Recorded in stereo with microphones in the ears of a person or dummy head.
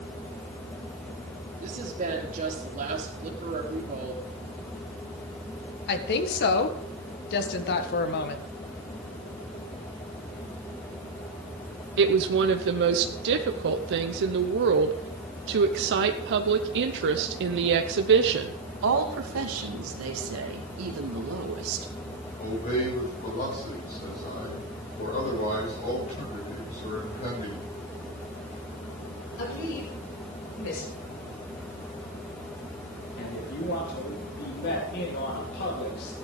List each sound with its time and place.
1.6 s a woman speaking: 50° right (ahead or behind), 3 m
5.9 s a woman speaking: 65° left (ahead or behind), 1.7 m
12.0 s a woman speaking: 65° right (ahead or behind), 1.0 m
18.8 s a woman speaking: 80° right, 2.5 m
22.4 s a man speaking: 40° left (ahead or behind), 8 m
29.4 s a woman speaking: 80° left, 7.5 m
33.2 s a man speaking: 60° left (ahead or behind), 4 m